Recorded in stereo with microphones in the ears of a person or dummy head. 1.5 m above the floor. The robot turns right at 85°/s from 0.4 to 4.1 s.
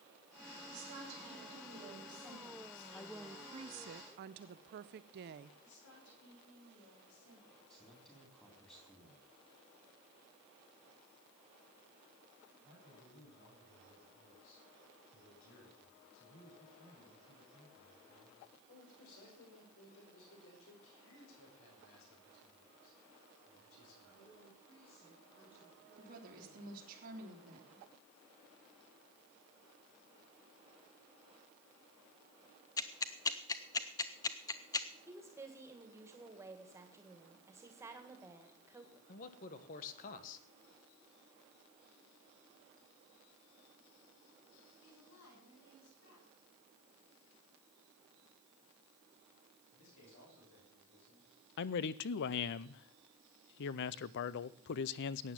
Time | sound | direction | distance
0.7 | a woman speaking | 150° right | 6.5 m
2.9 | a woman speaking | 160° left | 0.5 m
5.6 | a woman speaking | 70° left (ahead or behind) | 10 m
7.7 | a man speaking | 10° left (ahead or behind) | 3.5 m
12.6 | a man speaking | 80° left | 10 m
18.7 | a man speaking | 75° left (ahead or behind) | 5.5 m
24.1 | a woman speaking | 25° left (ahead or behind) | 8 m
26.0 | a woman speaking | 50° right (ahead or behind) | 3.5 m
32.8 | ticking | 20° left (ahead or behind) | 0.6 m
35.1 | a woman speaking | 10° right (ahead or behind) | 1.9 m
39.1 | a man speaking | 45° left (ahead or behind) | 1.4 m
44.8 | a woman speaking | 70° left (ahead or behind) | 10 m
49.7 | a man speaking | 70° left (ahead or behind) | 10 m
51.6 | a man speaking | 65° left (ahead or behind) | 0.6 m